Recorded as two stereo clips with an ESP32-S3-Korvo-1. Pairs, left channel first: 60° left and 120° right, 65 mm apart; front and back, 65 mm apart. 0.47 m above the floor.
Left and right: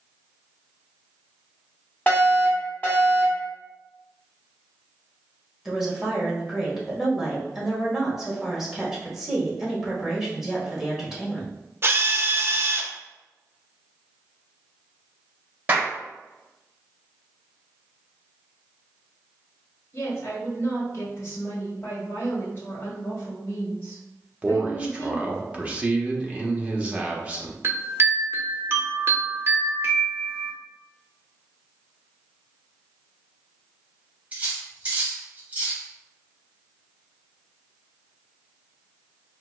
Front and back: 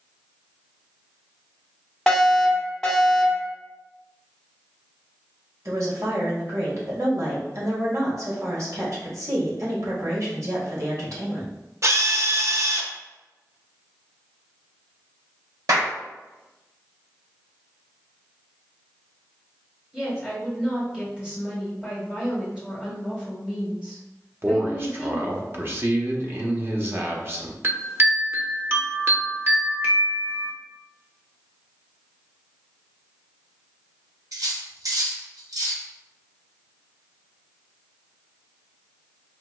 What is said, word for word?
There was a fire in the grate, but no light, and there were not, so far as Ketch could see, any preparations yet for the entertainment. Yet I would not get this money by violent or unlawful means. The Boy's money came trial of... proceeded in his absence.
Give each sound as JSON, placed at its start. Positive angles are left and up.
{"t": 2.1, "sound": "a fire alarm", "azimuth_deg": 80, "distance_m": 1.9}
{"t": 5.7, "sound": "a woman speaking", "azimuth_deg": 160, "distance_m": 1.5}
{"t": 11.8, "sound": "a drill", "azimuth_deg": -160, "distance_m": 0.5}
{"t": 15.7, "sound": "a clap", "azimuth_deg": 180, "distance_m": 1.7}
{"t": 19.9, "sound": "a woman speaking", "azimuth_deg": 105, "distance_m": 1.9}
{"t": 24.4, "sound": "a man speaking", "azimuth_deg": -175, "distance_m": 0.8}
{"t": 27.6, "sound": "a chime", "azimuth_deg": -150, "distance_m": 0.9}
{"t": 34.3, "sound": "cutlery clinking", "azimuth_deg": 175, "distance_m": 1.4}